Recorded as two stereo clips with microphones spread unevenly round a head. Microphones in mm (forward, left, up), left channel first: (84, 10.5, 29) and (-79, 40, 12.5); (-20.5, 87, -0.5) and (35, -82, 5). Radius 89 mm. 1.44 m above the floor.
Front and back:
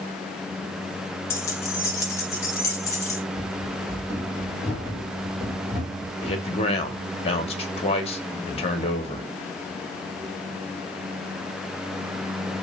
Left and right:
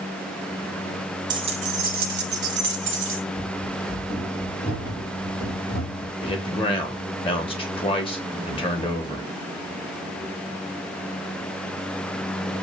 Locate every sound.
1.3 s keys jangling: 50° right, 0.5 m; by 3.2 s 85° right, 1.3 m
3.4 s running footsteps: 95° left, 1.5 m
6.2 s a man speaking: 45° left, 1.1 m